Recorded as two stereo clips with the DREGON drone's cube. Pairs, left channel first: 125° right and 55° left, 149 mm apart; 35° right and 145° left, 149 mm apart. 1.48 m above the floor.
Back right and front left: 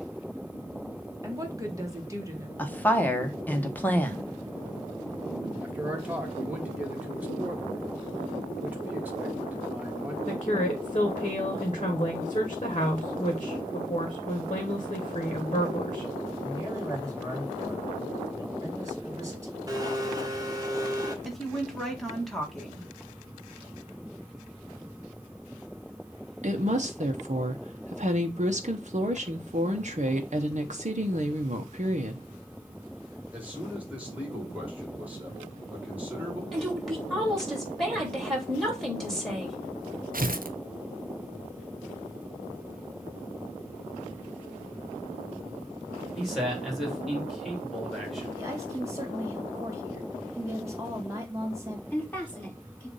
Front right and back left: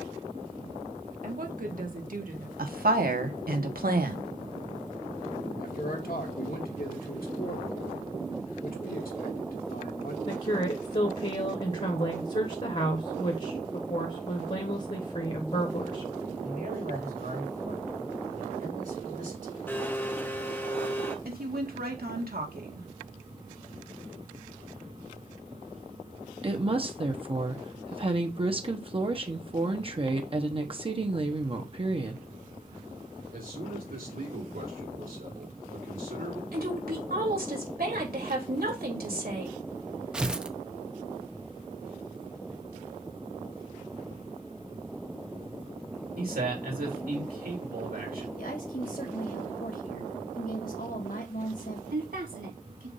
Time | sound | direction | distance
1.2 | a woman speaking | 125° left | 1.4 m
2.6 | a woman speaking | 155° left | 1.1 m
5.6 | a man speaking | 25° right | 1.9 m
10.3 | a woman speaking | 70° right | 1.4 m
16.4 | a man speaking | 125° left | 4 m
19.7 | a blender | 25° left | 1.1 m
21.2 | a woman speaking | 145° left | 1.7 m
26.4 | a woman speaking | 95° left | 0.9 m
33.3 | a man speaking | 135° left | 3.5 m
36.5 | a woman speaking | 150° left | 3 m
40.1 | tearing paper | 60° left | 0.6 m
46.2 | a man speaking | 145° left | 3 m
48.4 | a woman speaking | 15° right | 2 m
51.9 | a woman speaking | 155° left | 3 m